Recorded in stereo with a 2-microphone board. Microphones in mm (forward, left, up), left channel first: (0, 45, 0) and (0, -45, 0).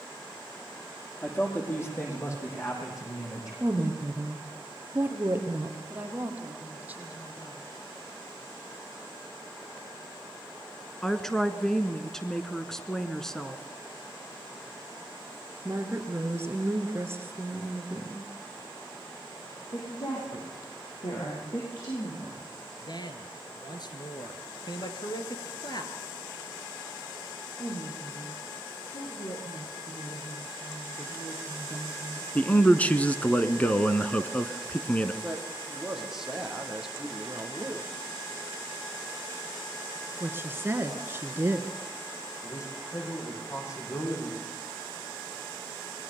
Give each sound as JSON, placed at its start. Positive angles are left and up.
{"t": 1.2, "sound": "a man speaking", "side_deg": 20, "distance_m": 5.5}
{"t": 3.6, "sound": "a woman speaking", "side_deg": -25, "distance_m": 3.0}
{"t": 5.9, "sound": "a woman speaking", "side_deg": -15, "distance_m": 4.0}
{"t": 11.0, "sound": "a woman speaking", "side_deg": 5, "distance_m": 1.3}
{"t": 15.7, "sound": "a woman speaking", "side_deg": -30, "distance_m": 2.0}
{"t": 19.7, "sound": "a woman speaking", "side_deg": 60, "distance_m": 8.0}
{"t": 22.8, "sound": "a man speaking", "side_deg": 55, "distance_m": 2.5}
{"t": 27.6, "sound": "a woman speaking", "side_deg": 50, "distance_m": 5.5}
{"t": 32.4, "sound": "a man speaking", "side_deg": 15, "distance_m": 1.1}
{"t": 35.2, "sound": "a man speaking", "side_deg": -5, "distance_m": 4.0}
{"t": 40.2, "sound": "a woman speaking", "side_deg": -25, "distance_m": 1.8}
{"t": 42.4, "sound": "a man speaking", "side_deg": 35, "distance_m": 6.5}